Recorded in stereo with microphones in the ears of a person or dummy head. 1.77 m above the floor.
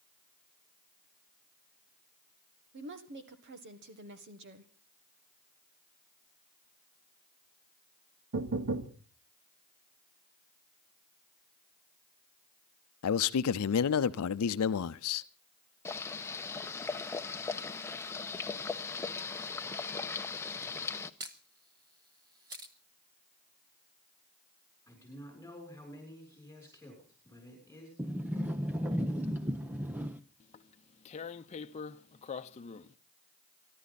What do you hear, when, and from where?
2.7 s a woman speaking: 55° right (ahead or behind), 1.7 m
8.3 s knocking: 55° right (ahead or behind), 1.6 m
13.0 s a man speaking: 75° left (ahead or behind), 0.7 m
15.8 s boiling: 10° left (ahead or behind), 0.8 m
21.2 s a camera shutter: 20° right (ahead or behind), 0.9 m
24.9 s a man speaking: 15° left (ahead or behind), 7 m
28.0 s a sliding door: 5° right (ahead or behind), 0.6 m
30.4 s tearing paper: 30° left (ahead or behind), 0.8 m